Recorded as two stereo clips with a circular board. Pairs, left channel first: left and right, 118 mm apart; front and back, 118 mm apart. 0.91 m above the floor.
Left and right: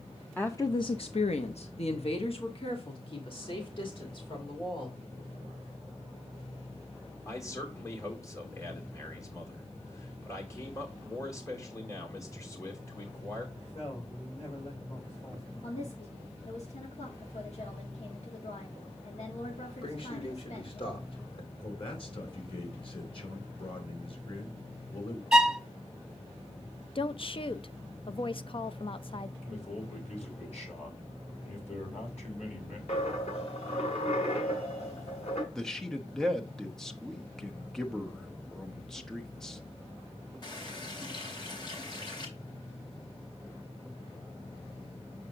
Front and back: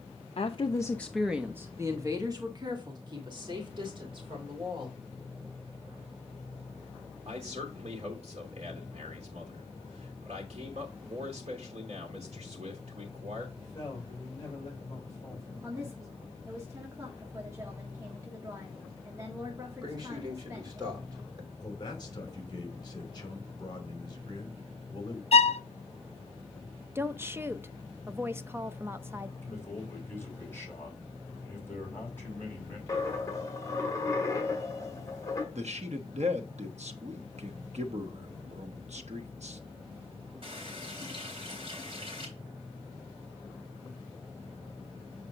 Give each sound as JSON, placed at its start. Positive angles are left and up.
{"t": 0.4, "sound": "a woman speaking", "azimuth_deg": 15, "distance_m": 0.6}
{"t": 7.2, "sound": "a man speaking", "azimuth_deg": 155, "distance_m": 2.5}
{"t": 13.6, "sound": "a man speaking", "azimuth_deg": 65, "distance_m": 4.0}
{"t": 15.6, "sound": "a woman speaking", "azimuth_deg": 115, "distance_m": 1.4}
{"t": 19.8, "sound": "a man speaking", "azimuth_deg": 125, "distance_m": 3.0}
{"t": 21.6, "sound": "a man speaking", "azimuth_deg": 50, "distance_m": 2.5}
{"t": 25.3, "sound": "a violin", "azimuth_deg": -5, "distance_m": 0.8}
{"t": 26.9, "sound": "a woman speaking", "azimuth_deg": 115, "distance_m": 0.5}
{"t": 29.4, "sound": "a man speaking", "azimuth_deg": 70, "distance_m": 6.0}
{"t": 32.9, "sound": "a dropped coin", "azimuth_deg": 60, "distance_m": 1.7}
{"t": 35.5, "sound": "a man speaking", "azimuth_deg": 175, "distance_m": 0.9}
{"t": 40.4, "sound": "a running tap", "azimuth_deg": 140, "distance_m": 3.5}